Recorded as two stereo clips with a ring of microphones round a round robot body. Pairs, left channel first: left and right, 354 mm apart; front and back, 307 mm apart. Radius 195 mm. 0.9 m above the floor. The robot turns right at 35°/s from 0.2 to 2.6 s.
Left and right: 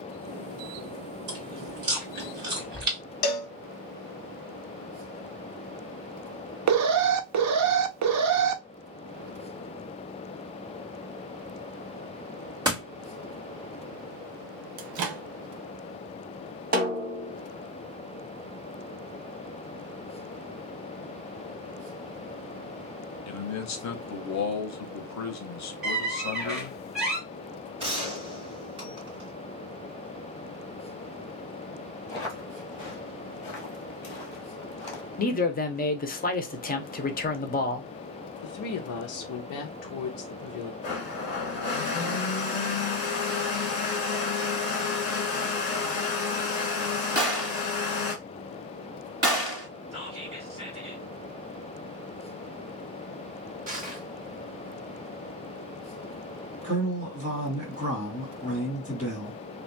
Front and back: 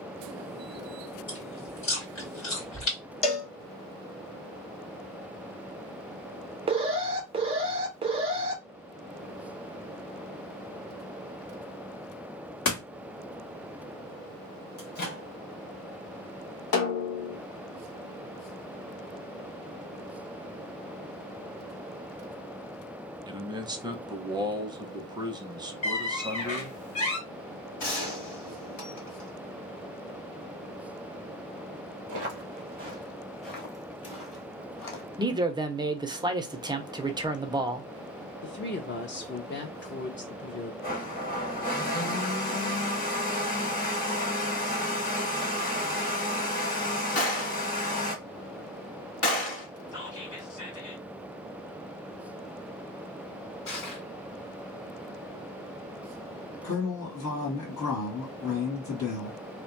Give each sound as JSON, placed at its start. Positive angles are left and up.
{"t": 1.3, "sound": "chewing", "azimuth_deg": -75, "distance_m": 1.8}
{"t": 3.2, "sound": "a cowbell", "azimuth_deg": 70, "distance_m": 1.0}
{"t": 6.7, "sound": "an alarm", "azimuth_deg": -115, "distance_m": 0.5}
{"t": 12.7, "sound": "a door slam", "azimuth_deg": -10, "distance_m": 1.4}
{"t": 14.8, "sound": "a microwave", "azimuth_deg": -65, "distance_m": 0.6}
{"t": 16.7, "sound": "a snare drum", "azimuth_deg": -25, "distance_m": 1.0}
{"t": 23.3, "sound": "a man speaking", "azimuth_deg": 105, "distance_m": 0.8}
{"t": 25.8, "sound": "a squeak", "azimuth_deg": -5, "distance_m": 1.2}
{"t": 27.8, "sound": "a gunshot", "azimuth_deg": -15, "distance_m": 1.6}
{"t": 32.1, "sound": "footsteps", "azimuth_deg": 170, "distance_m": 1.0}
{"t": 35.2, "sound": "a man speaking", "azimuth_deg": 120, "distance_m": 0.7}
{"t": 38.4, "sound": "a woman speaking", "azimuth_deg": 55, "distance_m": 0.6}
{"t": 40.8, "sound": "a blender", "azimuth_deg": 60, "distance_m": 1.4}
{"t": 47.1, "sound": "a gunshot", "azimuth_deg": -30, "distance_m": 1.7}
{"t": 49.9, "sound": "whispering", "azimuth_deg": -20, "distance_m": 1.9}
{"t": 53.7, "sound": "crushing", "azimuth_deg": -25, "distance_m": 1.3}
{"t": 56.6, "sound": "a man speaking", "azimuth_deg": -20, "distance_m": 2.0}